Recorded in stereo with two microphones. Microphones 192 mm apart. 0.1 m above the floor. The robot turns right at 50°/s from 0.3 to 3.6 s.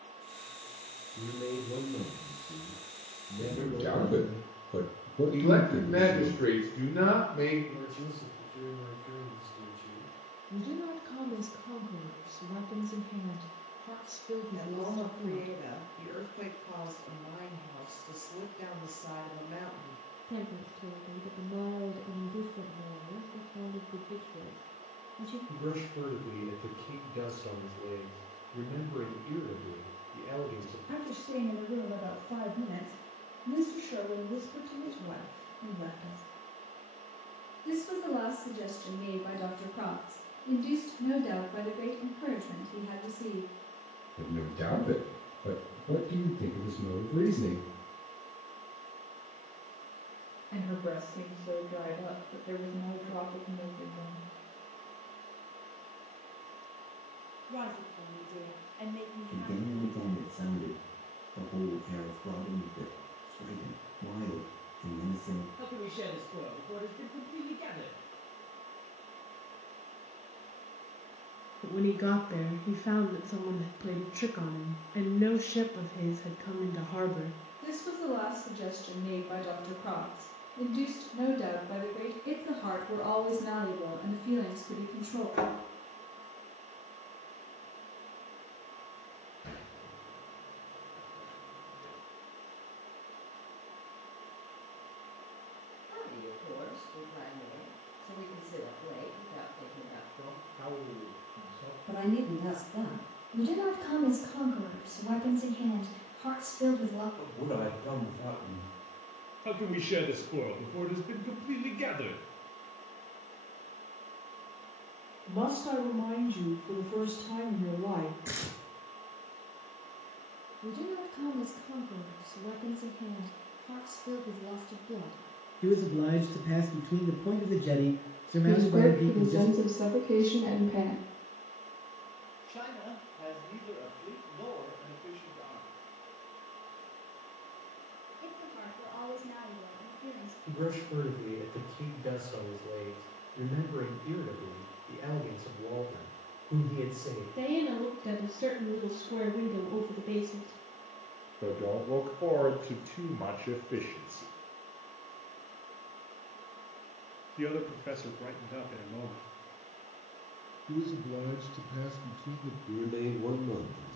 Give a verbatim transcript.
Yeah, but but what do you Elected think is your magistrates do not make Marchioness, if you're hearing my appearing this day to you. We do not come as conquerors, weapons in hand, hearts filled with And love Loma of food. Prieta, the earthquake caused a mine house to slip down the side of a mountain. Temperance told me that the mild and indifferent mourners were fond of good victuals. And she He brushed furtively at the cake dust on his legs, remembering irritably the elegance of After staying in the room about five minutes, Mister Sherwin whispered to his wife and left us. This was the last suggestion made by Doctor Crofts, induced no doubt by the great encouragement he had received. But no doubt of it. But what do you think of his mode of reasoning? And her breasts seemed so dried up that there was not a drop of milk in them. Rise up for me, dear, and make me happy. Again and again it sounded, the whole affair throbbing with it, strident, wild, and menacing. How can we share the spoil before it has been completely gathered? But when he got there, he found that someone had played a trick on him, and no ship of his had come into harbor. This was the last suggestion made by Doctor Crofts, induced no doubt by the great. If the heart were always malleable and the feelings could be controlled. Howdy, of course, good landlord. So we can sit up late without thinking about... Well, how myself? But I needn't ask that. We do not come as conquerors, weapons in hand, hearts filled with love. What would I have done without you? How can we share the spoil before it has been completely gathered? Must I remind you for the first time in your life? We do not come as conquerors, weapons in hand, hearts filled with lust of blood. He was obliged to pass between the point of the jetty, surrounded by the people. The sense of suffocation and panic. China has neither a fleet nor an efficient army. If the heart were always malleable and the feelings... He brushed furtively at the cake dust on his legs, remembering irritably the elegance of Walter, whom he had saved. Diana looked at a certain little square window over the basement. But don't look forward to too much efficiency. The other professor brightened up in a moment. He was obliged to pass between the... He remained one month in his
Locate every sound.
1.2 s a man speaking: centre (ahead or behind), 1.6 m; by 4.4 s 20° left (ahead or behind), 1.6 m
3.4 s a man speaking: 40° left (ahead or behind), 2.5 m; by 6.3 s 30° left (ahead or behind), 2.5 m
5.3 s a man speaking: 65° left (ahead or behind), 3 m
7.7 s a man speaking: 30° left (ahead or behind), 4.5 m
10.5 s a woman speaking: 20° right (ahead or behind), 1.5 m
14.6 s a woman speaking: 45° right (ahead or behind), 1.8 m
20.3 s a woman speaking: 25° right (ahead or behind), 1.2 m
25.5 s a man speaking: 55° right (ahead or behind), 3 m
30.9 s a woman speaking: 60° right (ahead or behind), 3.5 m
37.6 s a woman speaking: 45° left (ahead or behind), 3.5 m
44.2 s a man speaking: 65° left (ahead or behind), 4 m
50.5 s a woman speaking: 45° left (ahead or behind), 4.5 m
57.5 s a woman speaking: 45° right (ahead or behind), 2 m
59.3 s a man speaking: 40° left (ahead or behind), 4 m
65.6 s a man speaking: 20° right (ahead or behind), 1.8 m
71.6 s a woman speaking: 15° left (ahead or behind), 1.3 m
77.6 s a woman speaking: 30° left (ahead or behind), 4 m
82.2 s a woman speaking: 65° right (ahead or behind), 4 m
85.4 s a thud: 70° right (ahead or behind), 5 m
89.4 s a sliding door: 65° left (ahead or behind), 3.5 m
95.9 s a woman speaking: 60° left (ahead or behind), 5 m
100.2 s a man speaking: 55° right (ahead or behind), 3 m
101.9 s a woman speaking: 40° right (ahead or behind), 3 m
103.3 s a woman speaking: 30° right (ahead or behind), 4 m
107.2 s a man speaking: 30° left (ahead or behind), 5.5 m
109.5 s a man speaking: 40° right (ahead or behind), 1.5 m
115.3 s a woman speaking: 10° right (ahead or behind), 2 m
118.2 s tearing paper: 15° right (ahead or behind), 1.0 m
120.6 s a woman speaking: 25° right (ahead or behind), 1.8 m
125.6 s a man speaking: 10° left (ahead or behind), 1.3 m
128.5 s a woman speaking: 45° right (ahead or behind), 3.5 m
132.5 s a man speaking: centre (ahead or behind), 2.5 m
138.2 s a woman speaking: 55° right (ahead or behind), 2.5 m
140.5 s a man speaking: 45° right (ahead or behind), 5.5 m
147.3 s a woman speaking: 45° right (ahead or behind), 1.8 m
151.4 s a man speaking: 10° right (ahead or behind), 1.6 m
157.4 s a man speaking: 5° left (ahead or behind), 1.6 m
160.7 s a man speaking: 25° right (ahead or behind), 1.2 m
162.7 s a man speaking: 15° right (ahead or behind), 2.5 m